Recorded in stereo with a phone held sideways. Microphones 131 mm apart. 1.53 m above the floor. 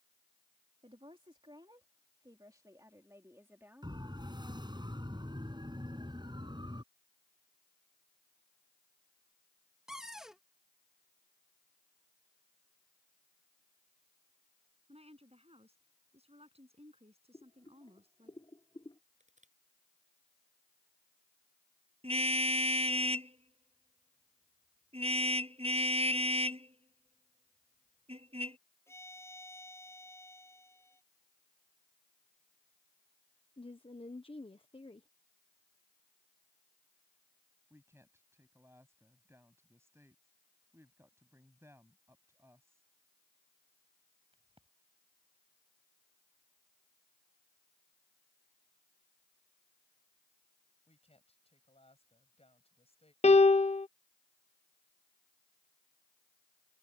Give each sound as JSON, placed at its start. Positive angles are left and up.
{"t": 0.8, "sound": "a woman speaking", "side_deg": -45}
{"t": 3.8, "sound": "a siren", "side_deg": -35}
{"t": 9.9, "sound": "a cupboard door", "side_deg": -5}
{"t": 14.9, "sound": "a woman speaking", "side_deg": -50}
{"t": 17.3, "sound": "boiling", "side_deg": 35}
{"t": 19.2, "sound": "crushing", "side_deg": -65}
{"t": 22.0, "sound": "a car horn", "side_deg": -50}
{"t": 28.9, "sound": "a violin", "side_deg": 20}
{"t": 33.6, "sound": "a woman speaking", "side_deg": 45}
{"t": 37.7, "sound": "a woman speaking", "side_deg": -20}
{"t": 44.3, "sound": "a crack", "side_deg": -45}
{"t": 50.9, "sound": "a woman speaking", "side_deg": 50}
{"t": 53.2, "sound": "a piano", "side_deg": 55}